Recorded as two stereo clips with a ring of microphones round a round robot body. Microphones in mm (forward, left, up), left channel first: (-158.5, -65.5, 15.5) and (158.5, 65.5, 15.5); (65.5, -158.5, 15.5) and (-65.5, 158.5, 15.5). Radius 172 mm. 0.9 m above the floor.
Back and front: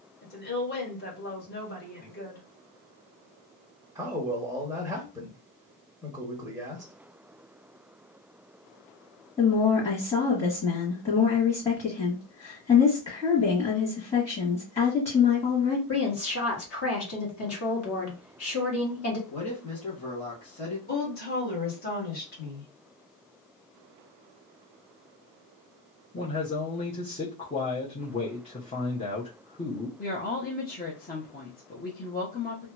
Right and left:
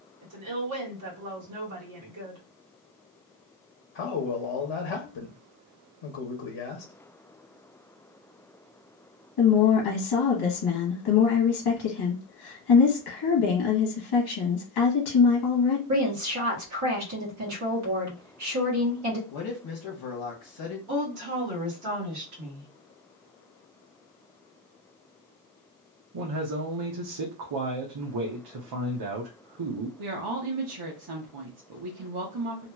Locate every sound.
0.2 s a woman speaking: 145° left, 1.6 m
4.0 s a man speaking: 60° right, 0.8 m
9.4 s a woman speaking: 85° right, 1.1 m
15.9 s a woman speaking: 155° left, 1.4 m
19.3 s a man speaking: 85° right, 1.0 m
20.9 s a woman speaking: 140° left, 1.7 m
26.1 s a man speaking: 130° left, 0.7 m
30.0 s a woman speaking: 135° left, 0.7 m